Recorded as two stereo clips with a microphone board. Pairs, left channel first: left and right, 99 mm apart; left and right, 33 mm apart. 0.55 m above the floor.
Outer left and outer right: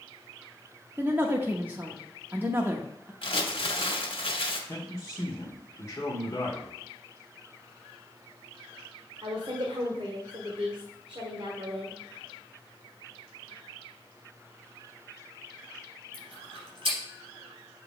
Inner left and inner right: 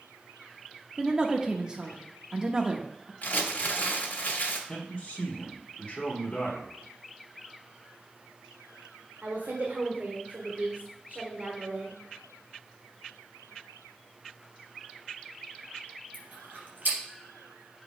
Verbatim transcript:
Then another came inside, and another. Can't you see him? You show him the doctor. I will send it home for you, said the geese, shutting down the lid.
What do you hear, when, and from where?
1.0 s a woman speaking: 20° right (ahead or behind), 0.7 m
3.2 s crumpling: 70° left (ahead or behind), 1.6 m
4.7 s a man speaking: 35° left (ahead or behind), 1.2 m
9.2 s a woman speaking: 60° right (ahead or behind), 1.2 m
16.1 s chewing: 60° right (ahead or behind), 3.5 m